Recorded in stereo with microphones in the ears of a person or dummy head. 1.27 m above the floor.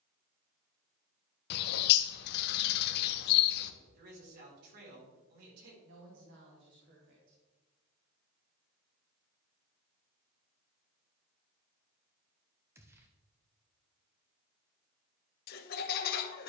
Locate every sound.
1.5 s a bird: 60° left (ahead or behind), 0.6 m
4.0 s a man speaking: 55° right (ahead or behind), 4.5 m
5.8 s a woman speaking: 70° right (ahead or behind), 2.5 m
12.8 s a gunshot: 15° right (ahead or behind), 0.9 m
15.5 s laughter: 55° left (ahead or behind), 1.1 m